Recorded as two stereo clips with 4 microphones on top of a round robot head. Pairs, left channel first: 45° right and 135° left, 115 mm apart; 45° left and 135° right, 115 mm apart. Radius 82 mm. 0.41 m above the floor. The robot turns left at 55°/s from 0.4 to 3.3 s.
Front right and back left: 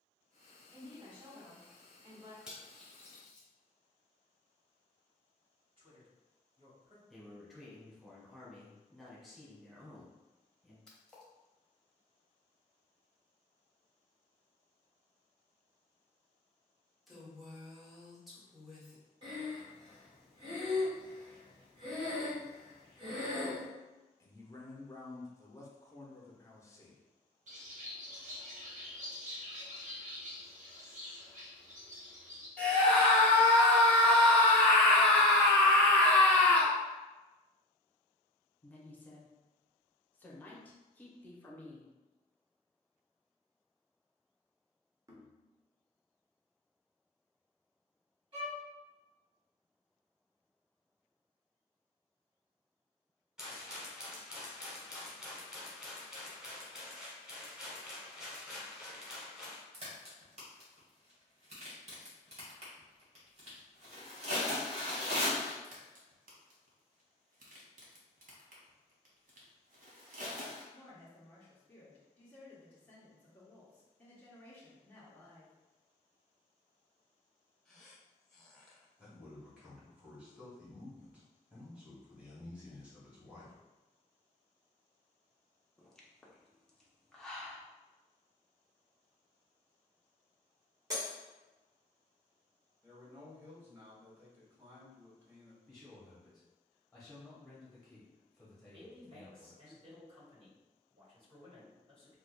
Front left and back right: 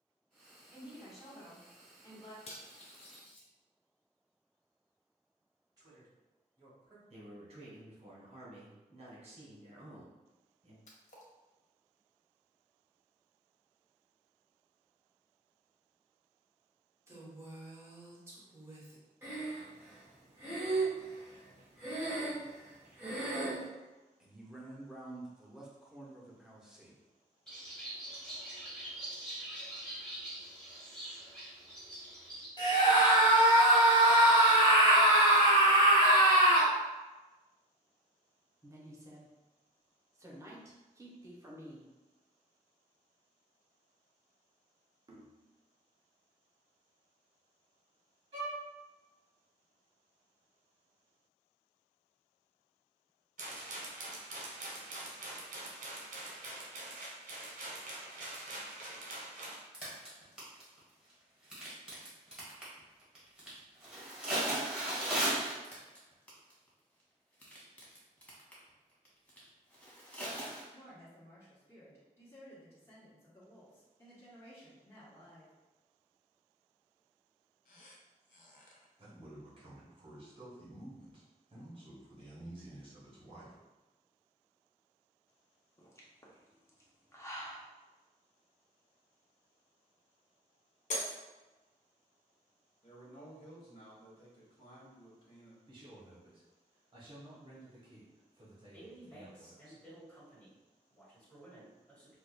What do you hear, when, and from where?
0.7 s a woman speaking: 165° left, 1.4 m; by 2.4 s 75° left, 1.4 m
2.5 s cutlery clinking: 50° left, 1.2 m; by 3.5 s 5° left, 1.2 m
5.8 s a man speaking: 170° left, 2.0 m
7.1 s a man speaking: 140° right, 1.4 m
10.9 s a splash: 35° left, 0.8 m
17.1 s a woman speaking: 140° right, 1.4 m
19.2 s breathing: 160° left, 2.0 m
24.2 s a man speaking: 55° right, 0.8 m
27.5 s a bird: 130° left, 1.1 m
32.6 s a scream: 25° left, 1.3 m
38.6 s a woman speaking: 105° right, 0.9 m
45.1 s knocking: 175° right, 0.8 m
48.3 s a violin: straight behind, 1.7 m
53.4 s a rattle: 145° right, 1.1 m
59.7 s a crack: 145° left, 1.7 m
65.6 s a crack: 125° left, 1.0 m
70.7 s a woman speaking: 15° left, 1.1 m
77.7 s a squeak: 40° left, 0.6 m
79.0 s a man speaking: 150° right, 1.8 m
85.8 s a pop: 30° left, 0.8 m
90.9 s breaking glass: 70° left, 1.3 m
92.8 s a man speaking: 70° left, 1.1 m
95.7 s a man speaking: 130° right, 1.1 m
98.7 s a woman speaking: 125° left, 1.6 m